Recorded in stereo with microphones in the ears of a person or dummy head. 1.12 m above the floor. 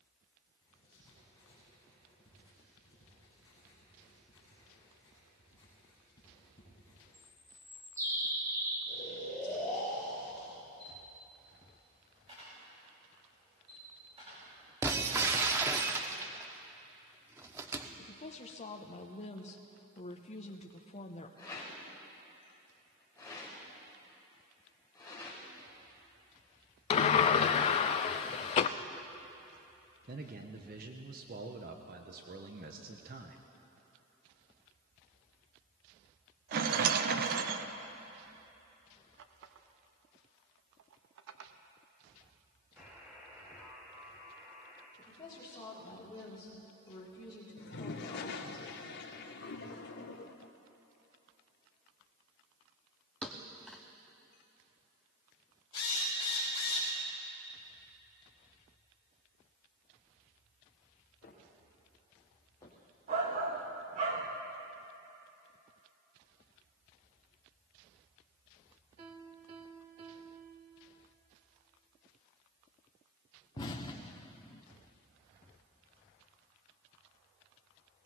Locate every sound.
0.6 s writing: 20° left (ahead or behind), 6.5 m
7.1 s a bird: 10° right (ahead or behind), 1.2 m
8.9 s snoring: 10° left (ahead or behind), 5 m
10.8 s a camera shutter: 30° right (ahead or behind), 4 m
14.8 s breaking glass: 20° right (ahead or behind), 1.0 m
18.0 s a woman speaking: 35° left (ahead or behind), 0.7 m
21.4 s a rattle: 15° left (ahead or behind), 2 m
26.9 s a sliding door: 35° left (ahead or behind), 0.5 m
30.1 s a man speaking: 40° right (ahead or behind), 0.8 m
36.5 s a rattle: 45° right (ahead or behind), 0.8 m
39.2 s a running tap: 65° right (ahead or behind), 0.8 m
42.8 s a buzzer: 10° right (ahead or behind), 2 m
45.0 s a woman speaking: 25° left (ahead or behind), 3 m
47.6 s a toilet flushing: 55° left (ahead or behind), 0.8 m
53.2 s a thud: 5° left (ahead or behind), 0.7 m
55.7 s a drill: 30° left (ahead or behind), 3 m
61.2 s footsteps: 40° left (ahead or behind), 2.5 m; by 62.8 s 15° left (ahead or behind), 3 m
63.1 s a shout: 35° right (ahead or behind), 1.5 m
69.0 s a piano: 40° right (ahead or behind), 1.0 m
73.6 s an explosion: 20° left (ahead or behind), 0.8 m